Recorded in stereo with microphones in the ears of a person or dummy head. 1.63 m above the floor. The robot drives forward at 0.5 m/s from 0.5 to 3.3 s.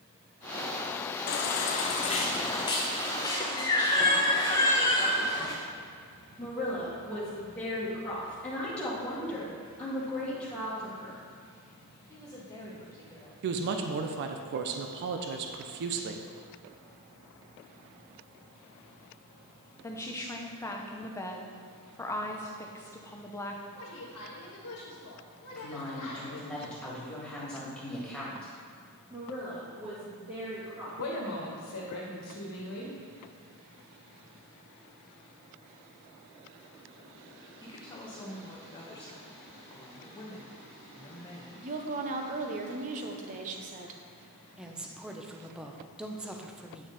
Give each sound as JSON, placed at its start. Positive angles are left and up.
{"t": 1.3, "sound": "a baby crying", "side_deg": 35, "distance_m": 0.5}
{"t": 6.4, "sound": "a woman speaking", "side_deg": 5, "distance_m": 1.9}
{"t": 12.1, "sound": "a woman speaking", "side_deg": 15, "distance_m": 1.7}
{"t": 13.4, "sound": "a woman speaking", "side_deg": -55, "distance_m": 0.6}
{"t": 19.8, "sound": "a woman speaking", "side_deg": 10, "distance_m": 0.7}
{"t": 23.8, "sound": "a woman speaking", "side_deg": 75, "distance_m": 1.2}
{"t": 25.5, "sound": "a woman speaking", "side_deg": 5, "distance_m": 2.5}
{"t": 29.1, "sound": "a woman speaking", "side_deg": -25, "distance_m": 2.5}
{"t": 31.0, "sound": "a man speaking", "side_deg": 65, "distance_m": 2.0}
{"t": 37.6, "sound": "a woman speaking", "side_deg": 20, "distance_m": 1.5}
{"t": 41.6, "sound": "a woman speaking", "side_deg": -45, "distance_m": 1.1}
{"t": 44.6, "sound": "a woman speaking", "side_deg": -10, "distance_m": 0.8}